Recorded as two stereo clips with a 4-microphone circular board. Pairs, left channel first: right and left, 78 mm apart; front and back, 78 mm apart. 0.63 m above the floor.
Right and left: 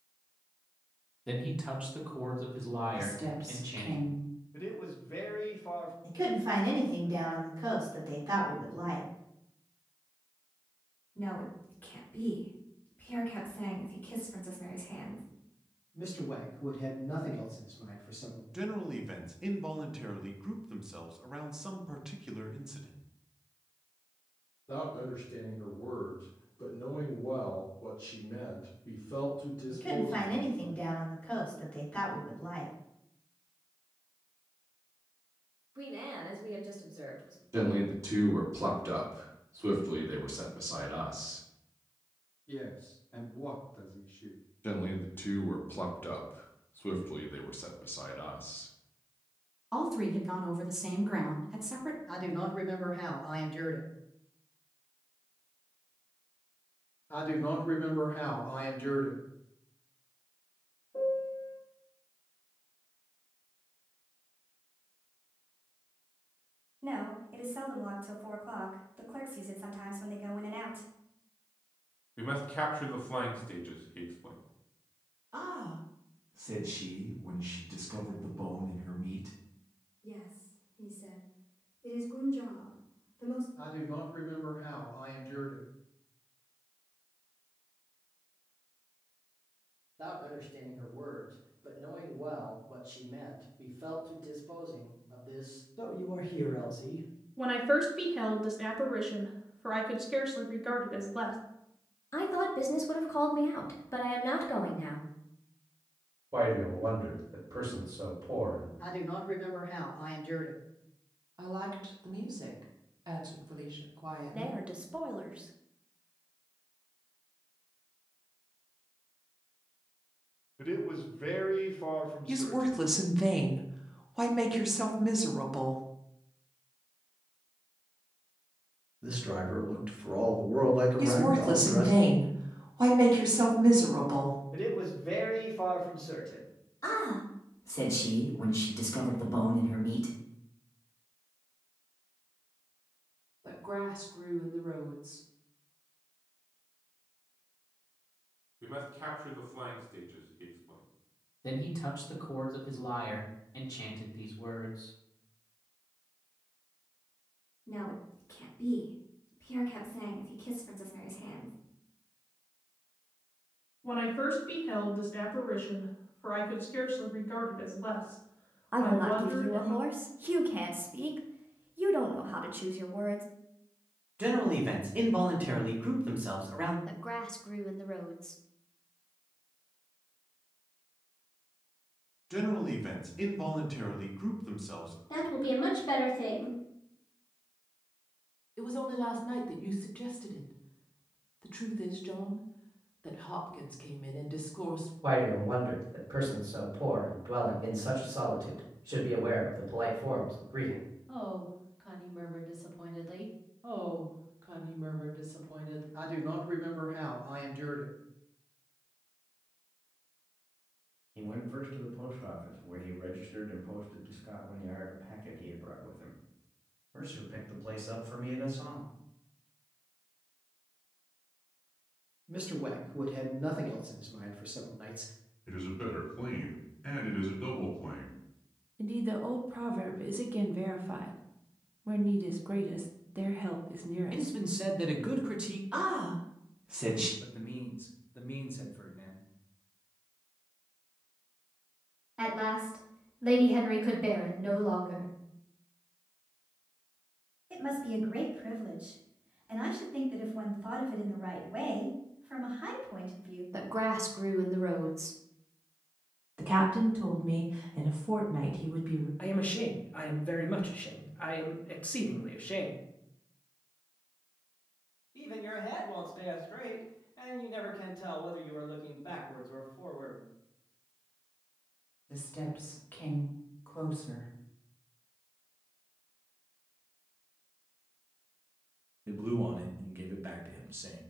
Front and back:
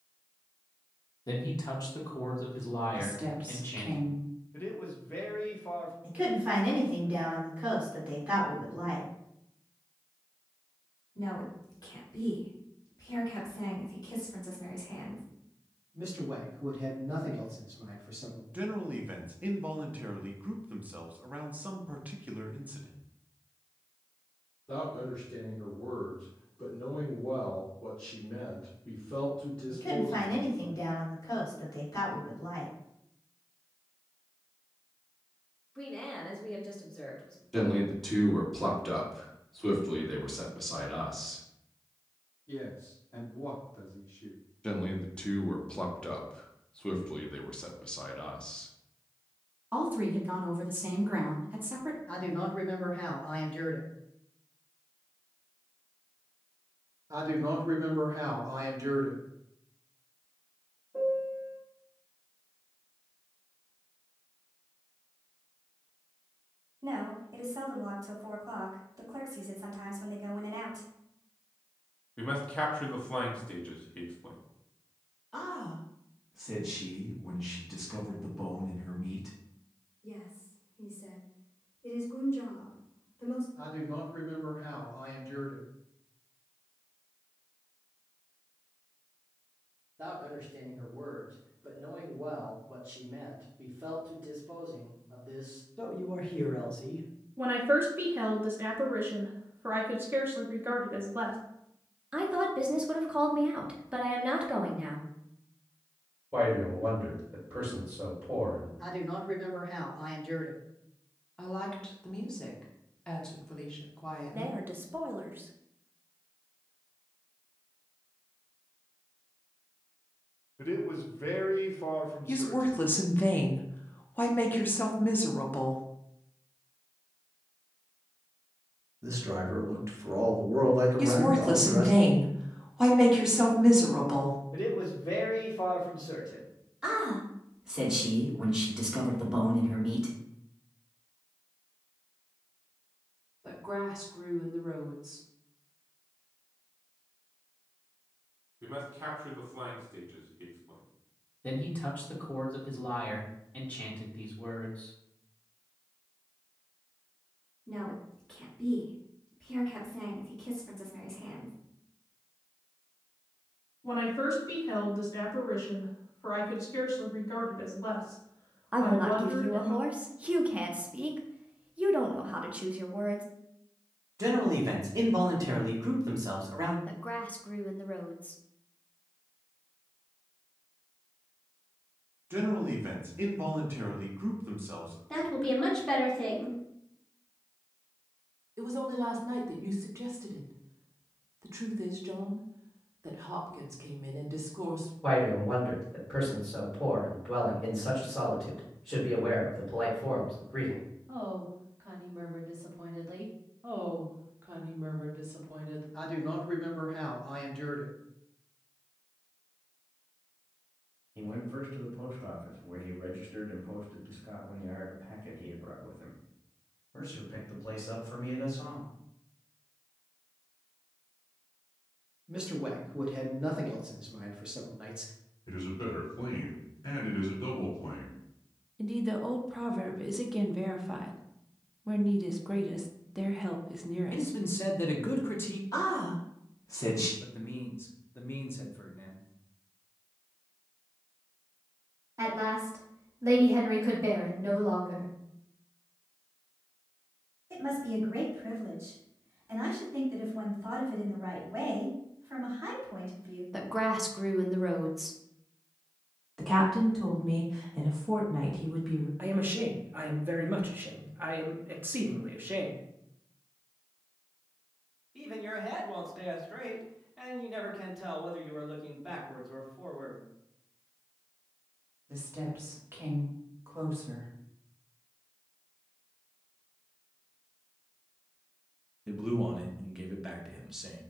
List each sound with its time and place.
1.3 s a man speaking: 5° right, 1.0 m; by 3.9 s 55° left, 2.0 m
2.9 s a woman speaking: 120° left, 1.3 m
4.5 s a man speaking: 55° right, 1.1 m
6.0 s a woman speaking: 110° left, 1.6 m
11.2 s a woman speaking: 25° right, 1.7 m
15.9 s a man speaking: 125° right, 1.4 m
18.5 s a man speaking: 160° left, 0.6 m
24.7 s a man speaking: 70° right, 1.9 m
29.7 s a woman speaking: 25° right, 1.7 m
35.8 s a woman speaking: 75° left, 1.4 m
37.5 s a man speaking: 85° left, 1.3 m
42.5 s a man speaking: 35° right, 1.4 m
44.6 s a man speaking: 65° right, 0.7 m
49.7 s a woman speaking: 170° left, 0.9 m
52.1 s a man speaking: 15° right, 0.7 m
57.1 s a man speaking: 150° right, 0.9 m
60.9 s a piano: 95° right, 0.8 m
66.8 s a woman speaking: 150° left, 1.2 m
72.2 s a man speaking: 50° right, 0.9 m
75.3 s a man speaking: 95° left, 1.0 m
80.0 s a woman speaking: 50° right, 2 m
83.6 s a man speaking: 45° right, 2 m
90.0 s a man speaking: 120° left, 1.1 m
95.8 s a man speaking: 75° right, 1.0 m
97.4 s a woman speaking: 170° left, 0.7 m
102.1 s a woman speaking: 110° right, 0.9 m
106.3 s a man speaking: 110° left, 2 m
108.8 s a man speaking: 80° right, 1.0 m
111.4 s a woman speaking: 80° left, 0.9 m
114.3 s a woman speaking: 155° left, 0.6 m
120.6 s a man speaking: 25° right, 0.8 m
122.3 s a woman speaking: 5° left, 0.5 m
129.0 s a man speaking: 160° left, 0.8 m
131.0 s a woman speaking: 100° left, 1.2 m
134.5 s a man speaking: 20° right, 1.4 m
136.8 s a man speaking: 105° right, 1.5 m
143.4 s a woman speaking: 95° left, 2 m
148.6 s a man speaking: 130° left, 1.9 m
151.4 s a man speaking: 65° right, 1.4 m
157.7 s a woman speaking: 80° right, 1.3 m
163.8 s a woman speaking: 35° right, 2.0 m
168.7 s a woman speaking: 125° left, 0.6 m
174.2 s a man speaking: 155° left, 1.0 m
176.9 s a woman speaking: 25° right, 0.5 m
182.3 s a man speaking: 175° right, 0.9 m
185.1 s a woman speaking: 80° right, 1.4 m
188.6 s a woman speaking: 155° right, 0.8 m
195.0 s a man speaking: 85° left, 1.6 m
201.1 s a woman speaking: straight behind, 1.2 m
203.6 s a woman speaking: 125° left, 1.1 m
205.9 s a man speaking: 70° left, 0.7 m
211.2 s a man speaking: 145° left, 1.3 m
216.9 s a man speaking: 40° left, 1.5 m
222.3 s a man speaking: 125° left, 0.8 m
225.5 s a man speaking: 15° right, 1.6 m
228.8 s a woman speaking: 100° left, 0.5 m
234.1 s a man speaking: 20° left, 0.7 m
235.7 s a man speaking: 15° left, 0.8 m
237.2 s a man speaking: 40° right, 0.7 m
242.2 s a woman speaking: 160° left, 1.2 m
247.5 s a woman speaking: 150° left, 1.5 m
253.5 s a woman speaking: 95° left, 0.6 m
256.4 s a woman speaking: 85° left, 0.9 m
259.2 s a man speaking: 145° right, 0.7 m
265.1 s a man speaking: 95° right, 1.2 m
272.1 s a woman speaking: 140° right, 1.1 m
279.1 s a man speaking: 105° left, 0.7 m